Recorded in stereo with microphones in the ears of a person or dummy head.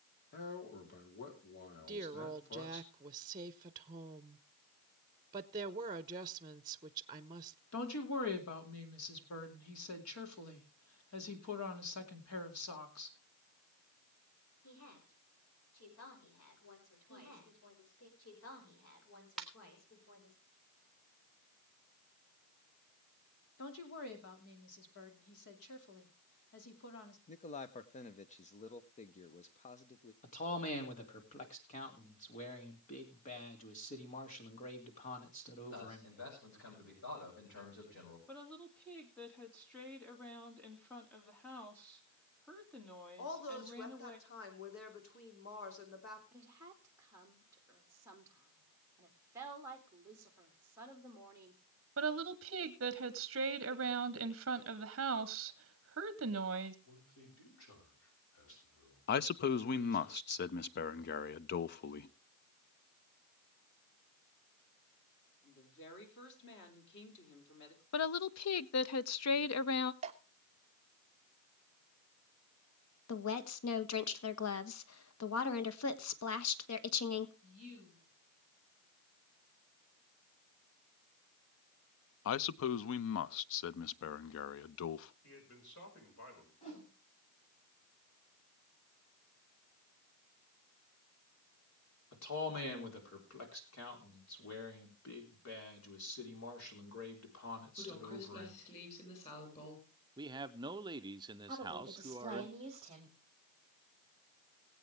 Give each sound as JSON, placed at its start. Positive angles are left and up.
{"t": 0.3, "sound": "a man speaking", "side_deg": 50, "distance_m": 3.5}
{"t": 1.9, "sound": "a woman speaking", "side_deg": -20, "distance_m": 0.5}
{"t": 7.7, "sound": "a woman speaking", "side_deg": 85, "distance_m": 2.5}
{"t": 14.6, "sound": "a woman speaking", "side_deg": 75, "distance_m": 6.5}
{"t": 17.1, "sound": "a woman speaking", "side_deg": 70, "distance_m": 5.5}
{"t": 19.4, "sound": "a ringtone", "side_deg": 5, "distance_m": 2.0}
{"t": 23.6, "sound": "a woman speaking", "side_deg": 70, "distance_m": 2.5}
{"t": 27.3, "sound": "a man speaking", "side_deg": 35, "distance_m": 0.7}
{"t": 30.2, "sound": "a man speaking", "side_deg": 40, "distance_m": 2.5}
{"t": 35.7, "sound": "a man speaking", "side_deg": 70, "distance_m": 6.5}
{"t": 38.3, "sound": "a woman speaking", "side_deg": 10, "distance_m": 2.5}
{"t": 43.2, "sound": "a woman speaking", "side_deg": 70, "distance_m": 3.0}
{"t": 46.3, "sound": "a woman speaking", "side_deg": -10, "distance_m": 2.0}
{"t": 52.0, "sound": "a woman speaking", "side_deg": -55, "distance_m": 0.8}
{"t": 56.9, "sound": "a man speaking", "side_deg": 75, "distance_m": 7.5}
{"t": 59.1, "sound": "a man speaking", "side_deg": 50, "distance_m": 0.6}
{"t": 65.4, "sound": "a woman speaking", "side_deg": 60, "distance_m": 4.0}
{"t": 67.9, "sound": "a woman speaking", "side_deg": 75, "distance_m": 0.7}
{"t": 70.0, "sound": "dripping", "side_deg": -30, "distance_m": 0.8}
{"t": 73.1, "sound": "a woman speaking", "side_deg": 80, "distance_m": 1.3}
{"t": 77.4, "sound": "a woman speaking", "side_deg": 90, "distance_m": 6.5}
{"t": 82.2, "sound": "a man speaking", "side_deg": 75, "distance_m": 0.6}
{"t": 85.2, "sound": "a man speaking", "side_deg": 80, "distance_m": 5.5}
{"t": 86.6, "sound": "a whoosh", "side_deg": 40, "distance_m": 4.0}
{"t": 92.1, "sound": "a man speaking", "side_deg": 75, "distance_m": 4.0}
{"t": 97.8, "sound": "a woman speaking", "side_deg": 30, "distance_m": 6.5}
{"t": 100.2, "sound": "a man speaking", "side_deg": -20, "distance_m": 0.6}
{"t": 101.5, "sound": "a woman speaking", "side_deg": -25, "distance_m": 2.5}